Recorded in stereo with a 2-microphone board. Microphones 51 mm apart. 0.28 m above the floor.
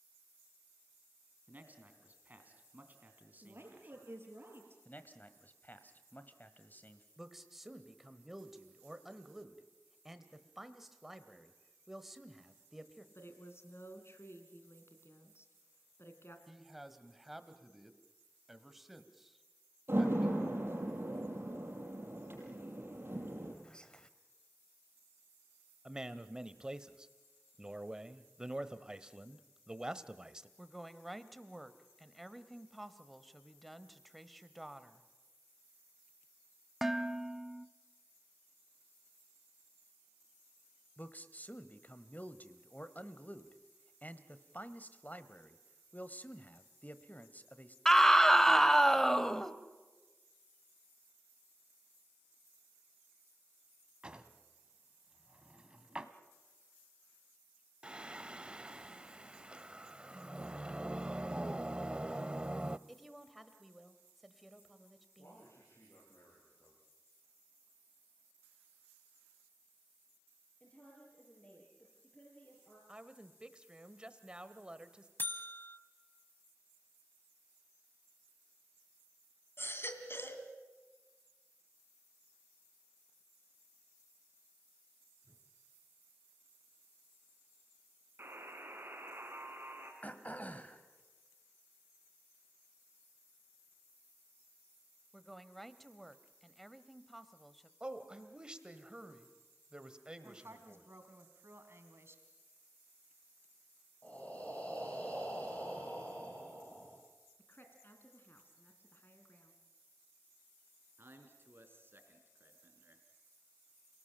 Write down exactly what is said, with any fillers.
The next night was passed much after the same fashion. Whitefoot is right. The next night was passed much after the same. Books soon become mildewed or unglued, and the finest library will soon have the appearance. But it was no tree he leaned against, but a gap. He has inhabited it ever since. A man of many places. Norway, the north of Iceland, the west of Iceland. We're going right to work, and everything possible shall be done to trace your daughter. Books soon become mildewed or unglued, and the finest library will soon have the appearance of a... Ow! If you won't have it, we will, said Fyodor Pavlovich beaming. Intelligence is innate, but stupidity is art. I was in Bick's room just now with a letter to... We're going right to work, and everything possible shall... Oh, I wish they'd hurry. There was anguish in the voice. My heart was broken with cruel anguish. I crept out of the house and up to the higher ground. Time to a second, cried Ventnor.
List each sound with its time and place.
1.5 s a man speaking: 35° right (ahead or behind), 3 m
3.4 s a woman speaking: 50° right (ahead or behind), 5.5 m
4.8 s a man speaking: 40° left (ahead or behind), 1.4 m
7.2 s a man speaking: 5° right (ahead or behind), 1.2 m
13.2 s a woman speaking: 55° left (ahead or behind), 3 m
16.5 s a man speaking: 5° right (ahead or behind), 1.4 m
19.9 s a door slam: 50° right (ahead or behind), 6 m
23.6 s whispering: 20° left (ahead or behind), 1.1 m
25.9 s a man speaking: 15° right (ahead or behind), 0.9 m
30.6 s a woman speaking: centre (ahead or behind), 1.0 m
36.8 s dishes clattering: 5° right (ahead or behind), 0.9 m
41.0 s a man speaking: 35° left (ahead or behind), 1.1 m
47.9 s a scream: 10° left (ahead or behind), 1.1 m
54.0 s a drawer: 20° right (ahead or behind), 1.1 m
57.8 s singing: 20° right (ahead or behind), 0.5 m
62.9 s a woman speaking: centre (ahead or behind), 1.4 m
65.2 s a man speaking: 80° left, 8.5 m
70.6 s a woman speaking: 35° left (ahead or behind), 5.5 m
72.9 s a woman speaking: 20° right (ahead or behind), 1.1 m
75.2 s a buzzer: 45° left (ahead or behind), 1.1 m
79.6 s a baby crying: 50° left (ahead or behind), 2 m
85.2 s a whoosh: 65° right (ahead or behind), 4 m
88.2 s a buzzer: 45° right (ahead or behind), 3.5 m
90.0 s throat clearing: 30° left (ahead or behind), 1.4 m
95.1 s a woman speaking: 5° left (ahead or behind), 1.0 m
97.8 s a man speaking: 15° right (ahead or behind), 1.7 m
100.2 s a woman speaking: 55° right (ahead or behind), 2.5 m
104.0 s breathing: 25° left (ahead or behind), 9 m
107.4 s a woman speaking: 45° left (ahead or behind), 3 m
111.0 s a man speaking: 45° right (ahead or behind), 3 m